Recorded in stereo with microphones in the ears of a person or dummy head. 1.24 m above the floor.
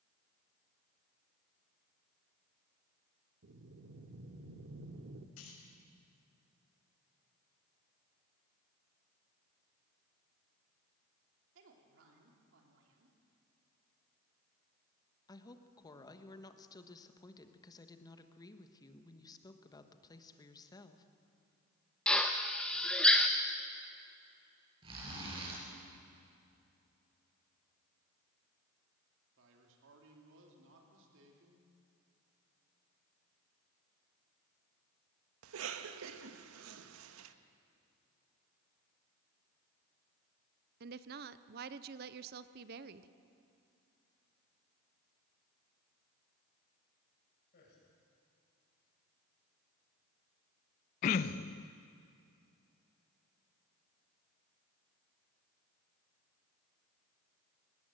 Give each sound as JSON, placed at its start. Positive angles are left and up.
{"t": 3.4, "sound": "breathing", "side_deg": -55, "distance_m": 1.3}
{"t": 5.4, "sound": "keys jangling", "side_deg": 85, "distance_m": 5.5}
{"t": 11.6, "sound": "a woman speaking", "side_deg": -75, "distance_m": 3.0}
{"t": 15.3, "sound": "a woman speaking", "side_deg": 20, "distance_m": 1.2}
{"t": 22.1, "sound": "a drill", "side_deg": 5, "distance_m": 0.7}
{"t": 24.8, "sound": "a zipper", "side_deg": -25, "distance_m": 6.0}
{"t": 29.4, "sound": "a man speaking", "side_deg": -70, "distance_m": 3.0}
{"t": 35.4, "sound": "a cough", "side_deg": -80, "distance_m": 1.2}
{"t": 40.8, "sound": "a woman speaking", "side_deg": -45, "distance_m": 0.7}
{"t": 47.5, "sound": "a man speaking", "side_deg": 55, "distance_m": 7.5}
{"t": 51.0, "sound": "throat clearing", "side_deg": 35, "distance_m": 0.5}